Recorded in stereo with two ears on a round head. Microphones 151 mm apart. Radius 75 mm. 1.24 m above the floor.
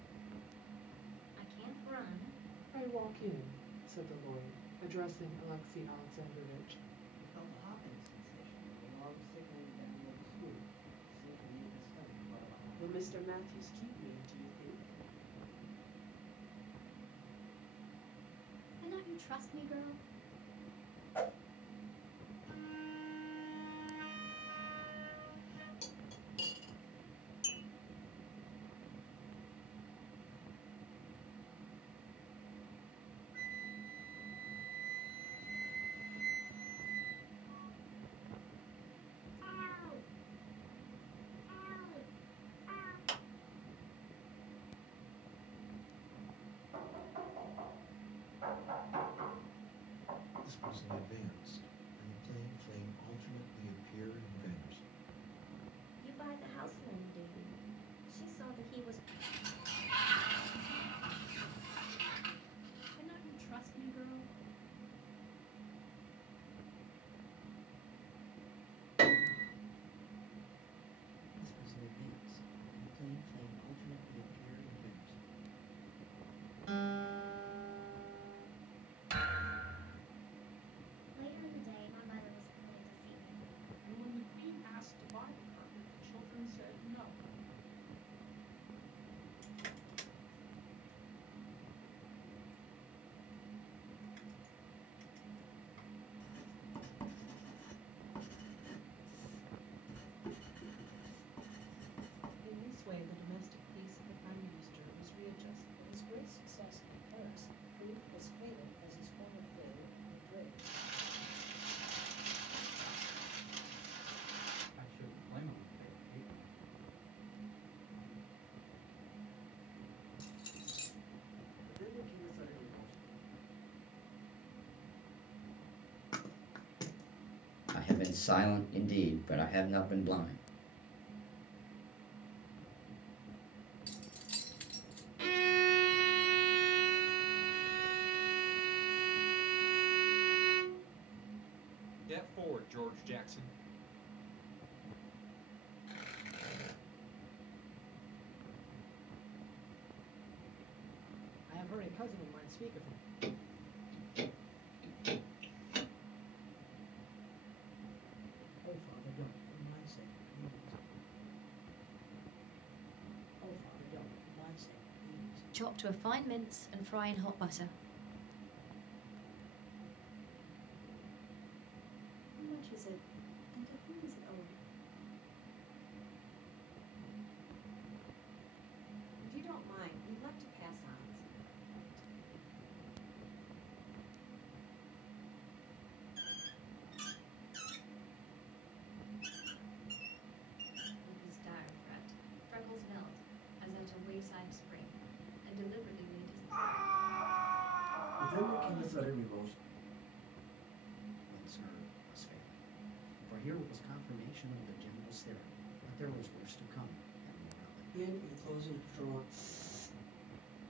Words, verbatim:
I can't run. I walk in, said the lawyer, addressing Alexei Alexandrovich. Doctor Hawkins says you're no longer sick and that you go to school. Sick and leave the study for a while. Will Mister Matthews keep me, do you think? And don't you trust me, girl? This person advanced, and the plain flame alternately appeared and vanished. You buy the housewarming, do you? She saw that he was... Cannot you trust me, girl? This person advanced, and the plain flame alternately appeared and vanished. Later in the day, my mother was coming to see me. And when the Queen asked to buy the carpet, the children said no. In this way, the domestic peace of the Prime Minister was readjusted. His great success in Paris proved as fatal as his former failure in Madrid. I shouldn't blame him if they hate him. Potrebno chi ne saremo I have been silent indeed, but I have not been blind. Step forward, George Jackson. I have heard a cousin of mine speak of him. Oh, Father, don't, for my sake, please. Oh, Father, don't, for my sake, please. Chop to a fine mince and fry in hot butter. How much is it, and to whom is it owing? If you don't mind, we'd like to pass on some of our point. With this dire threat, Freckles knelt, as at a wayside spring, and deliberately laid his... Potrebno chi ne saremo most. But, sir, was failing. For here was confirmation of the general's theory, that there was worse to come, and more of it. Then, in closing the drawer...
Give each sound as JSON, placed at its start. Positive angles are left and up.
{"t": 1.4, "sound": "a woman speaking", "side_deg": -70, "distance_m": 3.0}
{"t": 2.7, "sound": "a woman speaking", "side_deg": -70, "distance_m": 1.8}
{"t": 7.2, "sound": "a man speaking", "side_deg": -45, "distance_m": 1.9}
{"t": 12.8, "sound": "a woman speaking", "side_deg": -65, "distance_m": 2.5}
{"t": 18.8, "sound": "a woman speaking", "side_deg": -80, "distance_m": 1.9}
{"t": 21.1, "sound": "a whoosh", "side_deg": 10, "distance_m": 0.7}
{"t": 22.5, "sound": "a flute", "side_deg": -10, "distance_m": 1.6}
{"t": 25.8, "sound": "cutlery clinking", "side_deg": 40, "distance_m": 0.8}
{"t": 27.4, "sound": "a clink", "side_deg": 25, "distance_m": 0.5}
{"t": 33.3, "sound": "a flute", "side_deg": -75, "distance_m": 2.0}
{"t": 39.3, "sound": "a cat meowing", "side_deg": 0, "distance_m": 1.4}
{"t": 43.1, "sound": "a clap", "side_deg": -60, "distance_m": 1.7}
{"t": 46.7, "sound": "knocking", "side_deg": -40, "distance_m": 1.6}
{"t": 50.4, "sound": "a man speaking", "side_deg": 35, "distance_m": 0.9}
{"t": 56.0, "sound": "a woman speaking", "side_deg": 5, "distance_m": 0.9}
{"t": 59.1, "sound": "a sliding door", "side_deg": -85, "distance_m": 3.0}
{"t": 63.0, "sound": "a woman speaking", "side_deg": 5, "distance_m": 0.6}
{"t": 69.0, "sound": "a piano", "side_deg": -40, "distance_m": 0.9}
{"t": 71.4, "sound": "a man speaking", "side_deg": 15, "distance_m": 1.3}
{"t": 76.7, "sound": "a guitar", "side_deg": -80, "distance_m": 3.5}
{"t": 79.1, "sound": "a thud", "side_deg": -80, "distance_m": 3.0}
{"t": 81.2, "sound": "a woman speaking", "side_deg": -65, "distance_m": 1.6}
{"t": 83.8, "sound": "a woman speaking", "side_deg": -70, "distance_m": 1.4}
{"t": 89.4, "sound": "crushing", "side_deg": -65, "distance_m": 2.5}
{"t": 96.2, "sound": "writing", "side_deg": 10, "distance_m": 1.5}
{"t": 102.4, "sound": "a woman speaking", "side_deg": -30, "distance_m": 1.2}
{"t": 105.8, "sound": "a man speaking", "side_deg": -60, "distance_m": 3.0}
{"t": 110.6, "sound": "crumpling", "side_deg": -65, "distance_m": 3.0}
{"t": 114.8, "sound": "a man speaking", "side_deg": -75, "distance_m": 3.0}
{"t": 120.2, "sound": "keys jangling", "side_deg": 25, "distance_m": 0.7}
{"t": 121.7, "sound": "a man speaking", "side_deg": -70, "distance_m": 1.7}
{"t": 126.1, "sound": "a thud", "side_deg": 25, "distance_m": 0.6}
{"t": 127.7, "sound": "a man speaking", "side_deg": 55, "distance_m": 0.8}
{"t": 133.9, "sound": "keys jangling", "side_deg": 10, "distance_m": 0.7}
{"t": 135.2, "sound": "a violin", "side_deg": -55, "distance_m": 0.6}
{"t": 142.1, "sound": "a man speaking", "side_deg": -40, "distance_m": 0.8}
{"t": 145.9, "sound": "tearing paper", "side_deg": 35, "distance_m": 1.2}
{"t": 151.5, "sound": "a man speaking", "side_deg": -10, "distance_m": 0.6}
{"t": 153.2, "sound": "ticking", "side_deg": -70, "distance_m": 2.0}
{"t": 158.6, "sound": "a man speaking", "side_deg": 60, "distance_m": 0.7}
{"t": 163.4, "sound": "a man speaking", "side_deg": -65, "distance_m": 1.9}
{"t": 165.5, "sound": "a woman speaking", "side_deg": -70, "distance_m": 0.5}
{"t": 172.4, "sound": "a woman speaking", "side_deg": -80, "distance_m": 2.5}
{"t": 179.2, "sound": "a woman speaking", "side_deg": -25, "distance_m": 0.8}
{"t": 186.2, "sound": "a squeak", "side_deg": -80, "distance_m": 3.0}
{"t": 191.0, "sound": "a woman speaking", "side_deg": -65, "distance_m": 3.0}
{"t": 196.5, "sound": "a scream", "side_deg": 0, "distance_m": 1.3}
{"t": 198.2, "sound": "a man speaking", "side_deg": -50, "distance_m": 2.0}
{"t": 201.3, "sound": "a man speaking", "side_deg": -75, "distance_m": 1.4}
{"t": 207.9, "sound": "a drawer", "side_deg": -50, "distance_m": 2.0}
{"t": 209.3, "sound": "a hiss", "side_deg": -75, "distance_m": 1.1}